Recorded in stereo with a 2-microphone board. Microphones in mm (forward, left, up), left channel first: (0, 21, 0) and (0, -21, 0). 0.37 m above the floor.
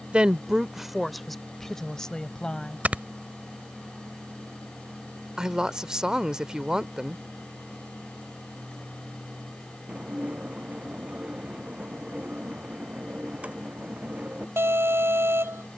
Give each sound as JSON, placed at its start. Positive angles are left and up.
{"t": 0.1, "sound": "a woman speaking", "side_deg": -30}
{"t": 2.9, "sound": "snoring", "side_deg": -40}
{"t": 5.4, "sound": "a woman speaking", "side_deg": -20}
{"t": 9.9, "sound": "dishes clattering", "side_deg": -35}
{"t": 14.6, "sound": "an alarm", "side_deg": -80}